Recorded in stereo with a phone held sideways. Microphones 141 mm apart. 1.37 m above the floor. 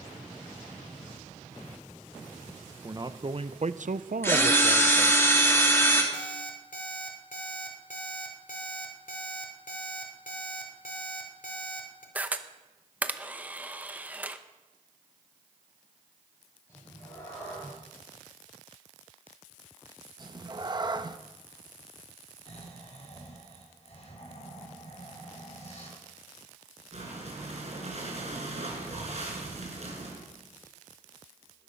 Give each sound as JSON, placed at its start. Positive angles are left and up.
{"t": 2.8, "sound": "a man speaking", "side_deg": -25, "distance_m": 0.9}
{"t": 4.2, "sound": "a drill", "side_deg": 15, "distance_m": 2.5}
{"t": 6.1, "sound": "an alarm clock", "side_deg": 75, "distance_m": 2.5}
{"t": 12.2, "sound": "a camera shutter", "side_deg": -10, "distance_m": 0.7}
{"t": 16.7, "sound": "a cat meowing", "side_deg": 15, "distance_m": 9.0}
{"t": 20.2, "sound": "a cat meowing", "side_deg": -30, "distance_m": 0.7}
{"t": 22.5, "sound": "snoring", "side_deg": 50, "distance_m": 5.0}
{"t": 26.9, "sound": "breathing", "side_deg": -50, "distance_m": 4.5}